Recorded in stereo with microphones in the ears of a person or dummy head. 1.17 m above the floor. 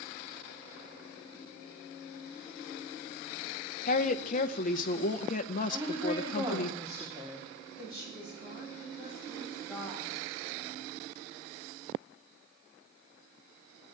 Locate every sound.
3.9 s a woman speaking: 45° left (ahead or behind), 0.7 m
5.7 s a woman speaking: 15° right (ahead or behind), 2.5 m
7.8 s a woman speaking: 10° right (ahead or behind), 7.5 m